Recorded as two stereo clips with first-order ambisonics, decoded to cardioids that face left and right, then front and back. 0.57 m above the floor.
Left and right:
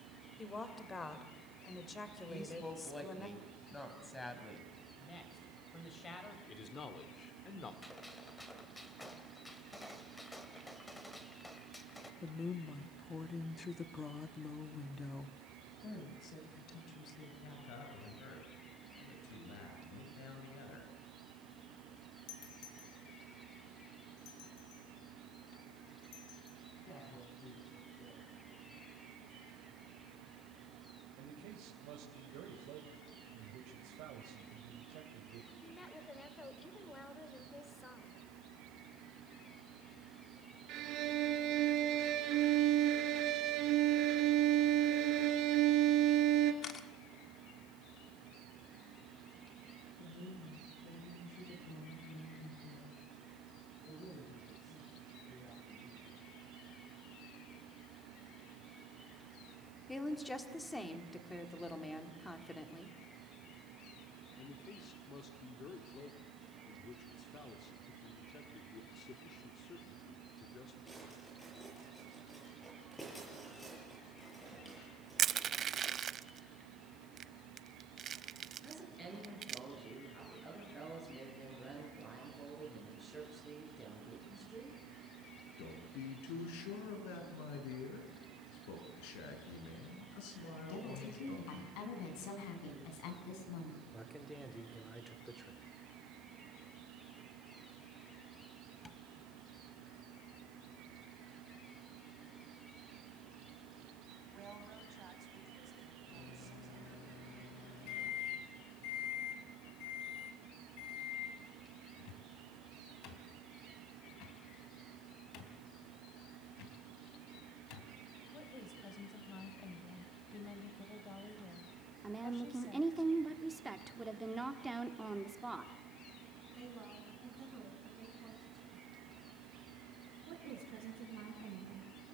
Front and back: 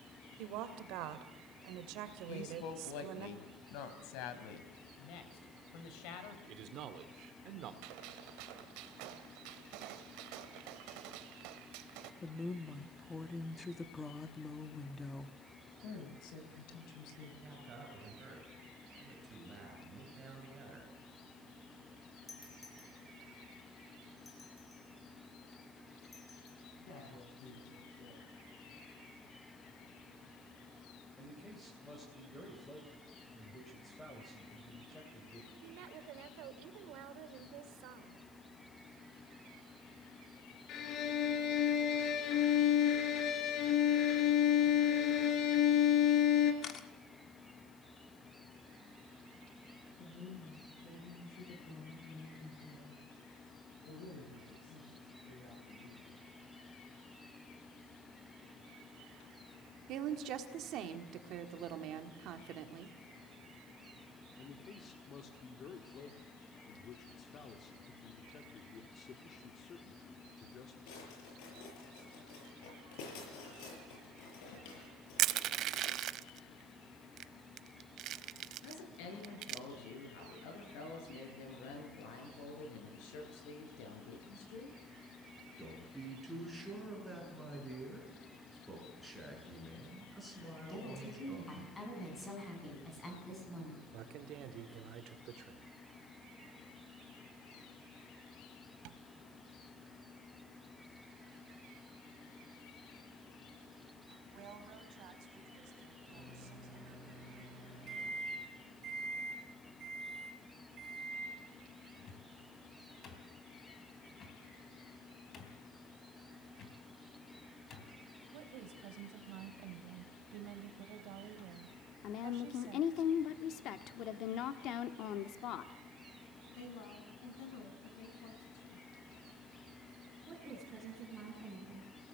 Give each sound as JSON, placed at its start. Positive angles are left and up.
{"t": 0.4, "sound": "a woman speaking", "azimuth_deg": 165, "distance_m": 2.0}
{"t": 2.3, "sound": "a woman speaking", "azimuth_deg": 10, "distance_m": 3.0}
{"t": 5.0, "sound": "a man speaking", "azimuth_deg": 20, "distance_m": 3.5}
{"t": 6.5, "sound": "a man speaking", "azimuth_deg": 150, "distance_m": 1.9}
{"t": 7.8, "sound": "a gunshot", "azimuth_deg": 175, "distance_m": 1.7}
{"t": 12.2, "sound": "a woman speaking", "azimuth_deg": 55, "distance_m": 0.7}
{"t": 15.8, "sound": "a woman speaking", "azimuth_deg": 30, "distance_m": 3.5}
{"t": 17.4, "sound": "a man speaking", "azimuth_deg": 120, "distance_m": 9.0}
{"t": 22.3, "sound": "a doorbell", "azimuth_deg": 75, "distance_m": 4.0}
{"t": 26.8, "sound": "a man speaking", "azimuth_deg": 25, "distance_m": 5.0}
{"t": 31.2, "sound": "a man speaking", "azimuth_deg": -80, "distance_m": 3.5}
{"t": 35.6, "sound": "a woman speaking", "azimuth_deg": 165, "distance_m": 1.8}
{"t": 40.7, "sound": "a violin", "azimuth_deg": -50, "distance_m": 2.5}
{"t": 46.6, "sound": "a camera shutter", "azimuth_deg": 45, "distance_m": 1.6}
{"t": 50.0, "sound": "a woman speaking", "azimuth_deg": 55, "distance_m": 9.5}
{"t": 53.8, "sound": "a man speaking", "azimuth_deg": 15, "distance_m": 8.0}
{"t": 59.9, "sound": "a woman speaking", "azimuth_deg": 170, "distance_m": 1.7}
{"t": 64.4, "sound": "a man speaking", "azimuth_deg": 40, "distance_m": 1.5}
{"t": 70.9, "sound": "a drawer", "azimuth_deg": 5, "distance_m": 7.0}
{"t": 75.2, "sound": "crushing", "azimuth_deg": -145, "distance_m": 0.5}
{"t": 78.6, "sound": "a woman speaking", "azimuth_deg": -5, "distance_m": 8.0}
{"t": 85.6, "sound": "a man speaking", "azimuth_deg": 85, "distance_m": 6.0}
{"t": 90.7, "sound": "a woman speaking", "azimuth_deg": 75, "distance_m": 6.0}
{"t": 93.9, "sound": "a man speaking", "azimuth_deg": -175, "distance_m": 1.5}
{"t": 98.8, "sound": "tapping", "azimuth_deg": 165, "distance_m": 1.2}
{"t": 104.3, "sound": "a woman speaking", "azimuth_deg": -150, "distance_m": 4.5}
{"t": 106.1, "sound": "a microwave", "azimuth_deg": 115, "distance_m": 8.5}
{"t": 112.0, "sound": "a cupboard door", "azimuth_deg": 55, "distance_m": 3.0}
{"t": 118.3, "sound": "a woman speaking", "azimuth_deg": 155, "distance_m": 2.5}
{"t": 122.0, "sound": "a woman speaking", "azimuth_deg": -10, "distance_m": 1.0}
{"t": 126.5, "sound": "a woman speaking", "azimuth_deg": -15, "distance_m": 4.5}
{"t": 130.3, "sound": "a woman speaking", "azimuth_deg": -110, "distance_m": 5.0}